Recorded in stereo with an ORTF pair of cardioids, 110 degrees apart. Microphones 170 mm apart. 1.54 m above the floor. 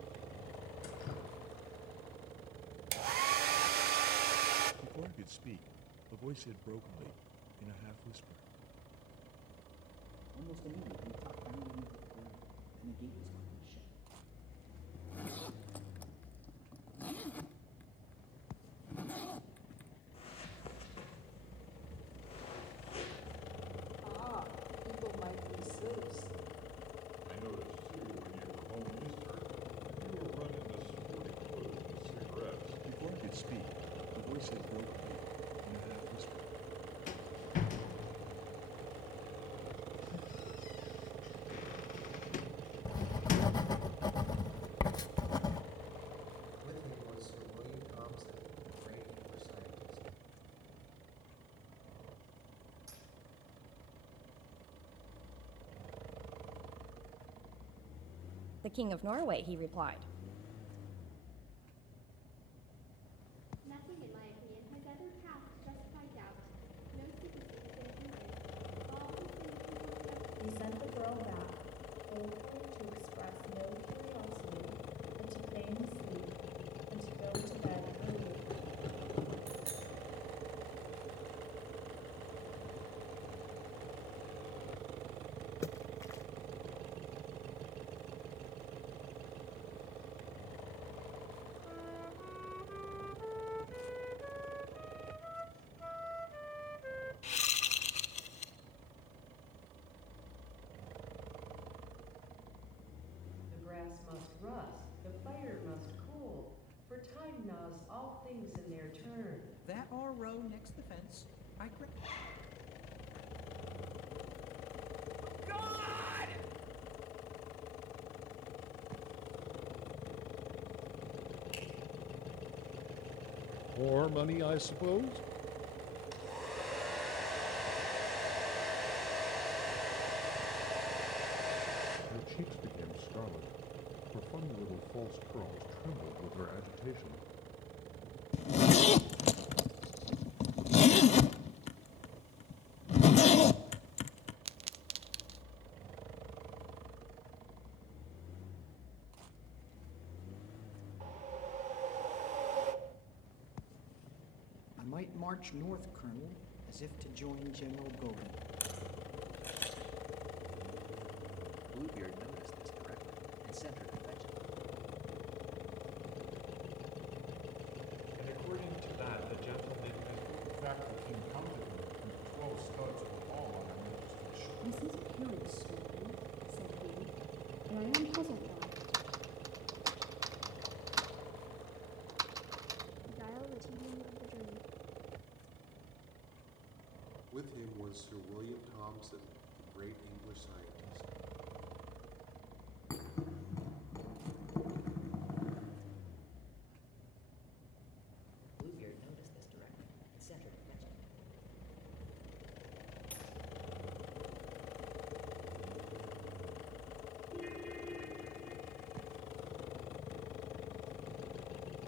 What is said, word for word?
Before I could speak, a voice said brokenly, in a half-whisper. Almost immediately, we talked down into the ground, and the gate was on the ship. Ah, people might be slaves. I noticed, too, when you were home, mister, you were running the sporting clothes and cigarettes. Before I could speak, the voice said brokenly, in a half-whisper. The King of Norway, he replied. Nothing, in my opinion, has ever passed justified doubt. No secrecy has been admitted. All has been completely. He sent the girl back, boldly to express no curiosity, but to feign sleep, and to go to bed early. Must rust, the fire must cool, for time gnaws all things in their turn. That our row next the fence, I grab. God! More money, I suppose? Her cheeks became scarlet. Her funny little false curls trembled with her agitation. I might march north, Colonel, as if to join General Gogan. Bluebeard noticed this directly and sent her to fetch him. And according to that, the gentleman has in fact the king counted him, and the twelve studs were all on our majesty's shore. This is a curious story, said he, and I am puzzled by it. Dial the tedium of the journey. With him was Sir William Thomson, the great English scientist. Bluebeard noticed this directly and sent her to fetch him.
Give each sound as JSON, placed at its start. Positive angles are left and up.
{"t": 0.8, "sound": "dripping", "azimuth_deg": 65, "distance_m": 5.0}
{"t": 2.9, "sound": "a hair dryer", "azimuth_deg": -65, "distance_m": 0.8}
{"t": 4.8, "sound": "a man speaking", "azimuth_deg": -50, "distance_m": 0.9}
{"t": 10.3, "sound": "a man speaking", "azimuth_deg": -35, "distance_m": 3.5}
{"t": 14.9, "sound": "a zipper", "azimuth_deg": 10, "distance_m": 1.1}
{"t": 20.1, "sound": "footsteps", "azimuth_deg": 35, "distance_m": 5.0}
{"t": 24.0, "sound": "a woman speaking", "azimuth_deg": 25, "distance_m": 5.0}
{"t": 27.3, "sound": "a man speaking", "azimuth_deg": -5, "distance_m": 8.0}
{"t": 32.9, "sound": "a man speaking", "azimuth_deg": -65, "distance_m": 2.5}
{"t": 37.1, "sound": "a rattle", "azimuth_deg": 50, "distance_m": 1.4}
{"t": 42.9, "sound": "writing", "azimuth_deg": 25, "distance_m": 1.3}
{"t": 46.6, "sound": "a man speaking", "azimuth_deg": -25, "distance_m": 7.0}
{"t": 52.9, "sound": "a dropped coin", "azimuth_deg": -20, "distance_m": 10.0}
{"t": 58.6, "sound": "a woman speaking", "azimuth_deg": -30, "distance_m": 0.9}
{"t": 63.6, "sound": "a woman speaking", "azimuth_deg": -70, "distance_m": 4.0}
{"t": 70.4, "sound": "a woman speaking", "azimuth_deg": 50, "distance_m": 6.5}
{"t": 77.3, "sound": "a thud", "azimuth_deg": 30, "distance_m": 2.5}
{"t": 79.5, "sound": "a bicycle bell", "azimuth_deg": -40, "distance_m": 8.5}
{"t": 85.6, "sound": "a splash", "azimuth_deg": 15, "distance_m": 0.6}
{"t": 91.6, "sound": "a flute", "azimuth_deg": 5, "distance_m": 1.5}
{"t": 97.2, "sound": "a whoosh", "azimuth_deg": 40, "distance_m": 1.6}
{"t": 103.5, "sound": "a woman speaking", "azimuth_deg": -5, "distance_m": 8.0}
{"t": 109.6, "sound": "a man speaking", "azimuth_deg": 65, "distance_m": 2.5}
{"t": 112.0, "sound": "a zipper", "azimuth_deg": 40, "distance_m": 5.0}
{"t": 115.2, "sound": "a shout", "azimuth_deg": -10, "distance_m": 4.5}
{"t": 121.5, "sound": "a finger snap", "azimuth_deg": 35, "distance_m": 7.0}
{"t": 123.8, "sound": "a man speaking", "azimuth_deg": 65, "distance_m": 0.6}
{"t": 126.1, "sound": "a hair dryer", "azimuth_deg": 0, "distance_m": 8.5}
{"t": 132.1, "sound": "a man speaking", "azimuth_deg": 25, "distance_m": 1.6}
{"t": 138.3, "sound": "a zipper", "azimuth_deg": 40, "distance_m": 0.7}
{"t": 144.4, "sound": "a pop", "azimuth_deg": -35, "distance_m": 0.6}
{"t": 151.0, "sound": "a whoosh", "azimuth_deg": -45, "distance_m": 0.8}
{"t": 154.8, "sound": "a man speaking", "azimuth_deg": 55, "distance_m": 2.0}
{"t": 158.6, "sound": "a camera shutter", "azimuth_deg": 10, "distance_m": 5.5}
{"t": 161.7, "sound": "a man speaking", "azimuth_deg": 0, "distance_m": 3.5}
{"t": 168.2, "sound": "a man speaking", "azimuth_deg": 50, "distance_m": 6.0}
{"t": 170.4, "sound": "a man speaking", "azimuth_deg": -55, "distance_m": 7.5}
{"t": 174.6, "sound": "a woman speaking", "azimuth_deg": -30, "distance_m": 3.5}
{"t": 177.9, "sound": "typing on a keyboard", "azimuth_deg": -20, "distance_m": 0.9}
{"t": 183.1, "sound": "a woman speaking", "azimuth_deg": -20, "distance_m": 1.3}
{"t": 187.3, "sound": "a man speaking", "azimuth_deg": -30, "distance_m": 4.0}
{"t": 192.9, "sound": "a thud", "azimuth_deg": 20, "distance_m": 6.0}
{"t": 198.5, "sound": "a man speaking", "azimuth_deg": 40, "distance_m": 5.0}
{"t": 203.1, "sound": "a dropped coin", "azimuth_deg": 10, "distance_m": 6.0}
{"t": 207.3, "sound": "a ringtone", "azimuth_deg": 5, "distance_m": 7.5}